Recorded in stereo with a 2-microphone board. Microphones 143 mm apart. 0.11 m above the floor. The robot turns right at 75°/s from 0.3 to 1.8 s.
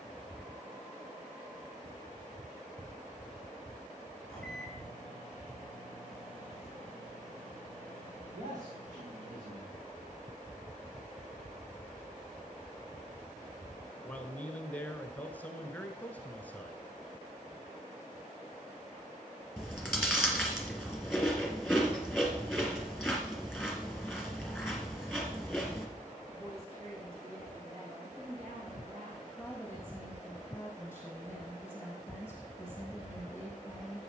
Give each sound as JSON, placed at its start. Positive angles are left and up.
{"t": 4.3, "sound": "a microwave", "side_deg": 5, "distance_m": 7.0}
{"t": 8.3, "sound": "a man speaking", "side_deg": -55, "distance_m": 5.5}
{"t": 14.1, "sound": "a man speaking", "side_deg": 10, "distance_m": 1.1}
{"t": 19.6, "sound": "chewing", "side_deg": 0, "distance_m": 2.5}
{"t": 26.3, "sound": "a woman speaking", "side_deg": -45, "distance_m": 7.5}
{"t": 29.2, "sound": "a woman speaking", "side_deg": 15, "distance_m": 7.0}